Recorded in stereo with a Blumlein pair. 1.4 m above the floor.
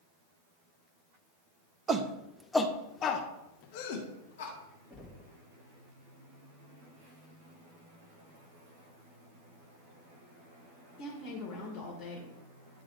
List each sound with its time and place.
1.9 s a shout: 15° right, 0.8 m; by 4.5 s 55° left, 1.4 m
4.9 s knocking: 20° left, 1.7 m
11.0 s a woman speaking: 40° left, 2 m